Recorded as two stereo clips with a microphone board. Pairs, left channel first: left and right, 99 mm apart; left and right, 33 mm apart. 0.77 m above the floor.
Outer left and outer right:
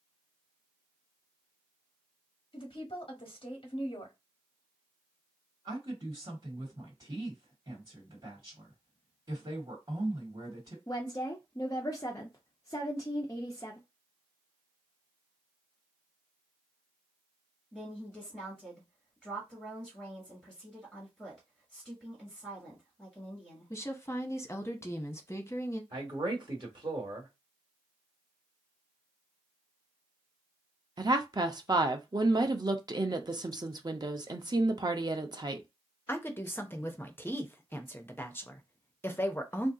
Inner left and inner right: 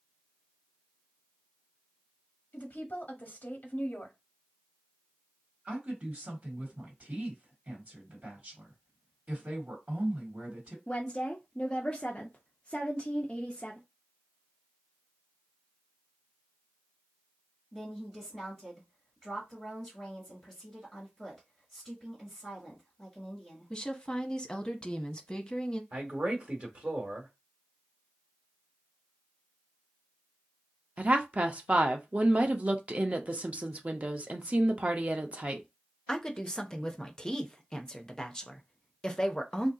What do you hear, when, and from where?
2.5 s a woman speaking: 55° left (ahead or behind), 1.2 m
5.7 s a woman speaking: 40° right (ahead or behind), 1.4 m
10.9 s a woman speaking: 30° left (ahead or behind), 0.5 m
17.7 s a woman speaking: 5° right (ahead or behind), 1.9 m
23.7 s a woman speaking: 25° left (ahead or behind), 0.7 m
25.9 s a man speaking: 45° right (ahead or behind), 1.2 m
31.0 s a woman speaking: 40° right (ahead or behind), 0.6 m
36.1 s a woman speaking: 20° left (ahead or behind), 0.5 m